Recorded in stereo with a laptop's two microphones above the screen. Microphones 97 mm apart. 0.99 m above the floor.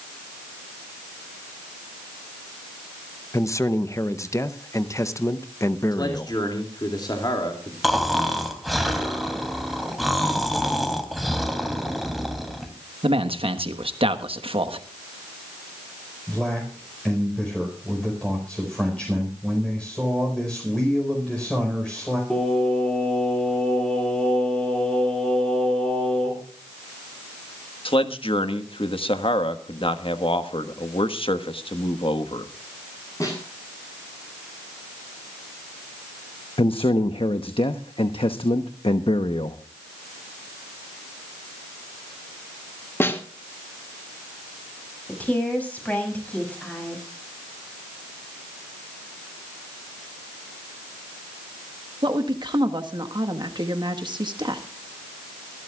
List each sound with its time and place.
3.3 s a man speaking: 30° left (ahead or behind), 0.7 m
5.9 s a man speaking: 45° left (ahead or behind), 2.5 m
7.8 s snoring: centre (ahead or behind), 3 m
13.0 s a man speaking: 70° right (ahead or behind), 1.2 m
16.3 s a man speaking: 10° left (ahead or behind), 5 m
22.3 s singing: 10° left (ahead or behind), 3.5 m
27.9 s a man speaking: 65° left (ahead or behind), 1.4 m
33.2 s a snare drum: 35° left (ahead or behind), 9 m
36.6 s a man speaking: 70° left (ahead or behind), 0.9 m
43.0 s a snare drum: 25° left (ahead or behind), 1.9 m
45.1 s a woman speaking: 15° left (ahead or behind), 7 m
52.0 s a woman speaking: 50° right (ahead or behind), 1.4 m